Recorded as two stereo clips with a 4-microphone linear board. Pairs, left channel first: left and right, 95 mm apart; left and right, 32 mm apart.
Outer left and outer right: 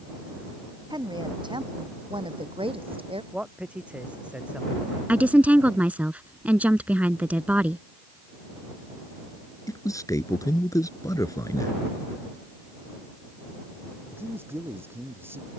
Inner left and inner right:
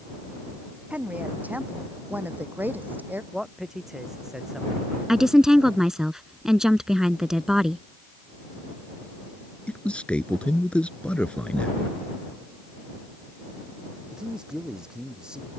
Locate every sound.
0.9 s a woman speaking: 50° right (ahead or behind); by 3.2 s 75° right (ahead or behind)
3.3 s a man speaking: 15° right (ahead or behind)
5.1 s a woman speaking: 15° right (ahead or behind)
9.7 s a man speaking: 40° left (ahead or behind)
14.1 s a man speaking: 25° right (ahead or behind)